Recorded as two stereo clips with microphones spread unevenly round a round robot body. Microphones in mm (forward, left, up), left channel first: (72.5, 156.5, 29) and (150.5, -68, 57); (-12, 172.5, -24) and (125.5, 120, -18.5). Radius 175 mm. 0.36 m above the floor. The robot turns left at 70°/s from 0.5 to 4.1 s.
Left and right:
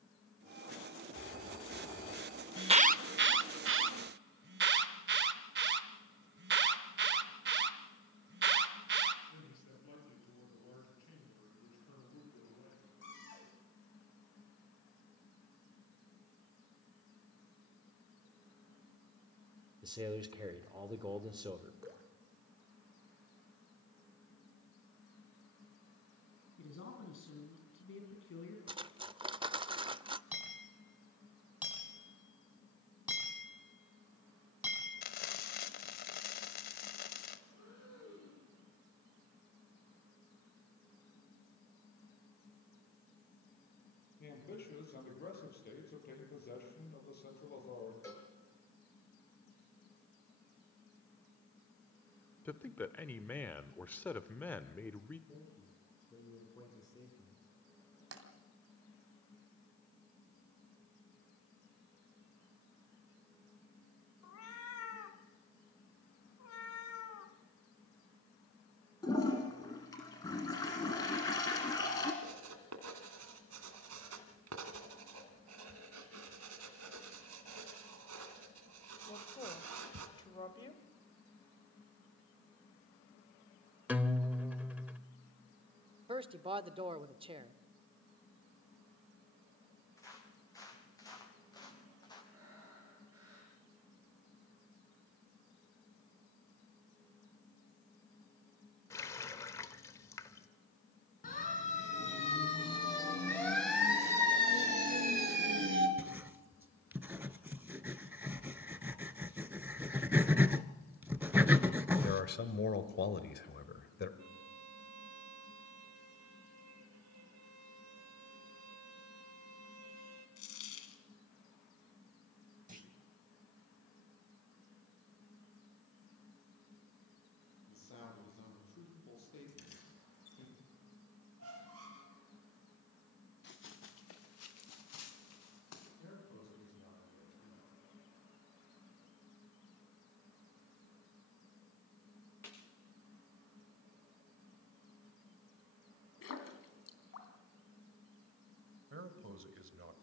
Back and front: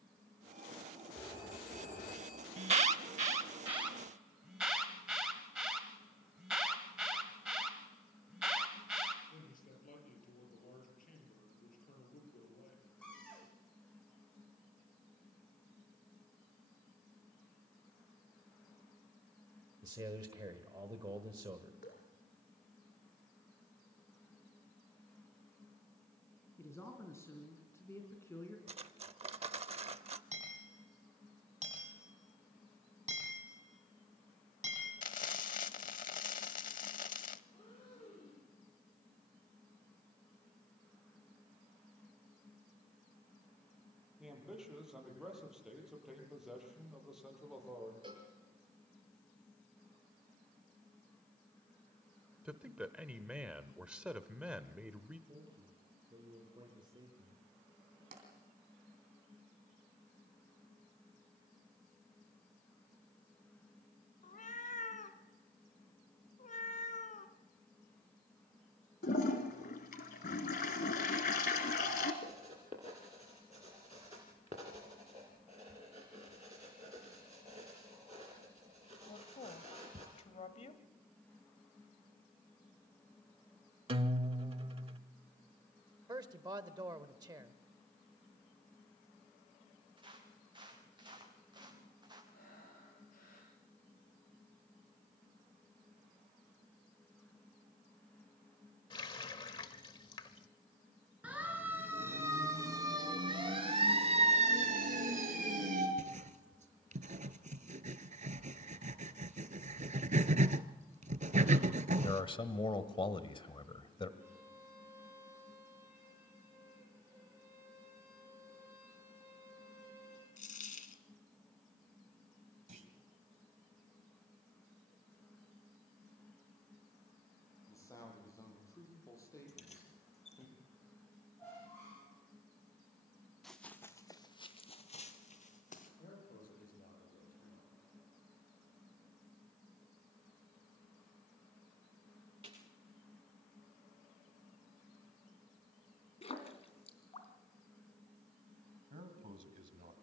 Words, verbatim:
Then he stepped lightly toward the larger chamber, which Colonel would go away. The sailors carried all the gold and silver. It is often assumed to be a peculiar ambitious and aggressive states obtain possession of the central authority. To think that any man or set of men made re- Thank you for your acquaintance safety. What for? To rob you? First, he barred the door with a chair. There are some moral qualities, however, that the sound of his own truthful statements. Airpost is not a hotel. Mariposa is not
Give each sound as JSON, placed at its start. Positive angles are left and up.
{"t": 1.1, "sound": "a phone ringing", "azimuth_deg": -120, "distance_m": 2.0}
{"t": 2.6, "sound": "an alarm", "azimuth_deg": 5, "distance_m": 0.8}
{"t": 9.3, "sound": "a man speaking", "azimuth_deg": 145, "distance_m": 8.5}
{"t": 13.0, "sound": "a cupboard door", "azimuth_deg": 75, "distance_m": 8.5}
{"t": 19.8, "sound": "a man speaking", "azimuth_deg": -5, "distance_m": 1.3}
{"t": 21.8, "sound": "dripping", "azimuth_deg": -150, "distance_m": 1.7}
{"t": 26.6, "sound": "a man speaking", "azimuth_deg": 90, "distance_m": 3.0}
{"t": 28.7, "sound": "cutlery clinking", "azimuth_deg": 0, "distance_m": 0.6}
{"t": 30.3, "sound": "hammering", "azimuth_deg": 15, "distance_m": 8.0}
{"t": 35.0, "sound": "frying", "azimuth_deg": 155, "distance_m": 0.7}
{"t": 37.5, "sound": "breathing", "azimuth_deg": 110, "distance_m": 8.5}
{"t": 44.2, "sound": "a man speaking", "azimuth_deg": 65, "distance_m": 8.0}
{"t": 48.0, "sound": "a cowbell", "azimuth_deg": 30, "distance_m": 6.5}
{"t": 52.5, "sound": "a man speaking", "azimuth_deg": 55, "distance_m": 0.8}
{"t": 55.3, "sound": "a man speaking", "azimuth_deg": 35, "distance_m": 4.0}
{"t": 58.1, "sound": "tapping", "azimuth_deg": -60, "distance_m": 3.0}
{"t": 64.2, "sound": "a cat meowing", "azimuth_deg": 135, "distance_m": 1.5}
{"t": 69.0, "sound": "a toilet flushing", "azimuth_deg": -170, "distance_m": 1.4}
{"t": 72.2, "sound": "writing", "azimuth_deg": -90, "distance_m": 2.0}
{"t": 79.1, "sound": "a woman speaking", "azimuth_deg": 170, "distance_m": 1.6}
{"t": 83.9, "sound": "a guitar", "azimuth_deg": 15, "distance_m": 1.1}
{"t": 86.1, "sound": "a man speaking", "azimuth_deg": -20, "distance_m": 0.8}
{"t": 90.0, "sound": "footsteps", "azimuth_deg": 30, "distance_m": 9.0}
{"t": 92.3, "sound": "breathing", "azimuth_deg": -150, "distance_m": 5.0}
{"t": 98.9, "sound": "a running tap", "azimuth_deg": 170, "distance_m": 0.8}
{"t": 101.2, "sound": "a siren", "azimuth_deg": 60, "distance_m": 6.0}
{"t": 106.0, "sound": "writing", "azimuth_deg": 10, "distance_m": 1.0}
{"t": 112.0, "sound": "a man speaking", "azimuth_deg": 125, "distance_m": 1.3}
{"t": 114.2, "sound": "a violin", "azimuth_deg": -105, "distance_m": 2.0}
{"t": 120.4, "sound": "a dropped coin", "azimuth_deg": 140, "distance_m": 1.6}
{"t": 122.7, "sound": "a clunk", "azimuth_deg": -20, "distance_m": 2.5}
{"t": 127.7, "sound": "a man speaking", "azimuth_deg": 90, "distance_m": 9.0}
{"t": 129.5, "sound": "keys jangling", "azimuth_deg": 125, "distance_m": 5.5}
{"t": 131.4, "sound": "a squeak", "azimuth_deg": -115, "distance_m": 4.5}
{"t": 133.4, "sound": "running footsteps", "azimuth_deg": 70, "distance_m": 2.5}
{"t": 136.0, "sound": "a man speaking", "azimuth_deg": 145, "distance_m": 9.5}
{"t": 142.4, "sound": "a snare drum", "azimuth_deg": 30, "distance_m": 9.0}
{"t": 146.2, "sound": "a splash", "azimuth_deg": 120, "distance_m": 3.0}
{"t": 148.9, "sound": "a man speaking", "azimuth_deg": -55, "distance_m": 1.8}